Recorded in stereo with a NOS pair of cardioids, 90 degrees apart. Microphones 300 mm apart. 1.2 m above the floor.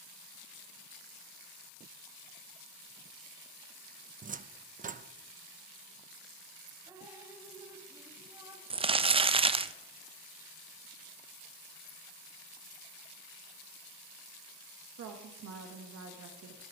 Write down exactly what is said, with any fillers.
Frothy smiled and his eyes rested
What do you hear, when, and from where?
4.2 s a cupboard door: 25° right, 0.6 m
6.9 s dripping: 10° right, 2 m
8.7 s crumpling: 20° right, 0.6 m
15.0 s a woman speaking: 60° right, 1.3 m